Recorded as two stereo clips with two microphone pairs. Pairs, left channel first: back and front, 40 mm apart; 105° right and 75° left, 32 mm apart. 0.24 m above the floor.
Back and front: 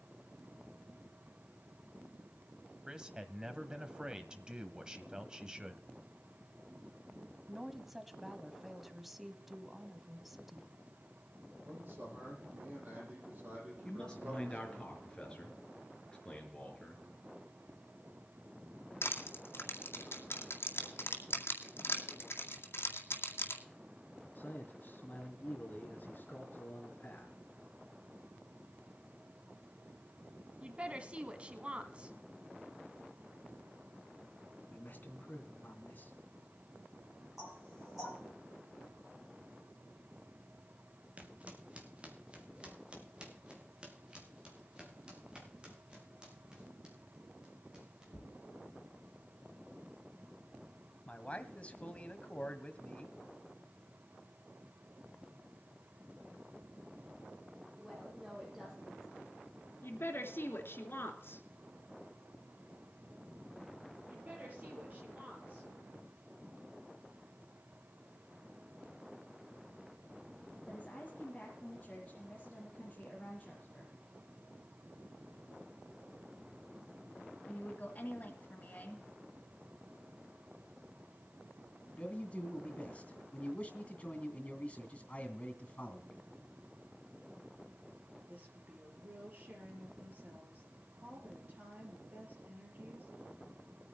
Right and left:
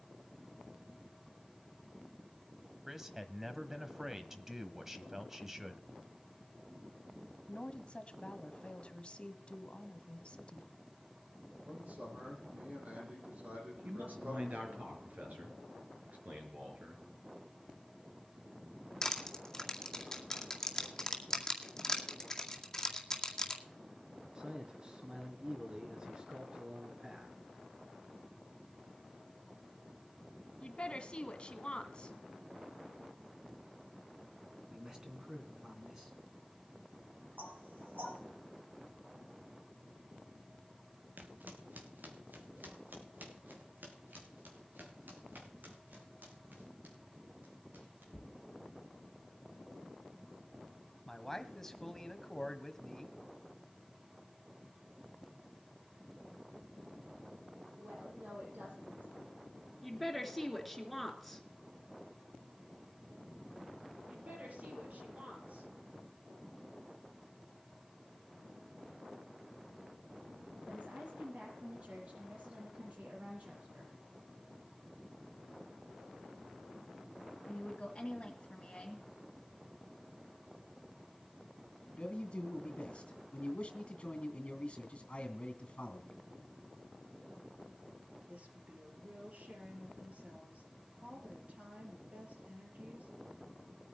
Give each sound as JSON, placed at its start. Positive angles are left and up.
{"t": 2.9, "sound": "a man speaking", "azimuth_deg": 15, "distance_m": 1.0}
{"t": 7.5, "sound": "a woman speaking", "azimuth_deg": -85, "distance_m": 1.1}
{"t": 11.6, "sound": "a man speaking", "azimuth_deg": 40, "distance_m": 9.0}
{"t": 13.8, "sound": "a man speaking", "azimuth_deg": 105, "distance_m": 4.0}
{"t": 19.0, "sound": "crushing", "azimuth_deg": -175, "distance_m": 2.0}
{"t": 24.4, "sound": "a man speaking", "azimuth_deg": 140, "distance_m": 2.5}
{"t": 30.6, "sound": "a woman speaking", "azimuth_deg": -55, "distance_m": 1.6}
{"t": 34.7, "sound": "a man speaking", "azimuth_deg": 145, "distance_m": 3.0}
{"t": 37.4, "sound": "knocking", "azimuth_deg": 80, "distance_m": 6.5}
{"t": 41.2, "sound": "footsteps", "azimuth_deg": 50, "distance_m": 1.8}
{"t": 48.1, "sound": "a thud", "azimuth_deg": 25, "distance_m": 5.0}
{"t": 51.1, "sound": "a man speaking", "azimuth_deg": -165, "distance_m": 1.3}
{"t": 57.8, "sound": "a woman speaking", "azimuth_deg": 80, "distance_m": 7.5}
{"t": 59.8, "sound": "a woman speaking", "azimuth_deg": 170, "distance_m": 2.5}
{"t": 64.1, "sound": "a woman speaking", "azimuth_deg": 45, "distance_m": 6.5}
{"t": 70.7, "sound": "a woman speaking", "azimuth_deg": 115, "distance_m": 4.5}
{"t": 77.5, "sound": "a woman speaking", "azimuth_deg": -160, "distance_m": 1.9}
{"t": 81.9, "sound": "a man speaking", "azimuth_deg": -140, "distance_m": 2.5}
{"t": 88.3, "sound": "a woman speaking", "azimuth_deg": 40, "distance_m": 5.0}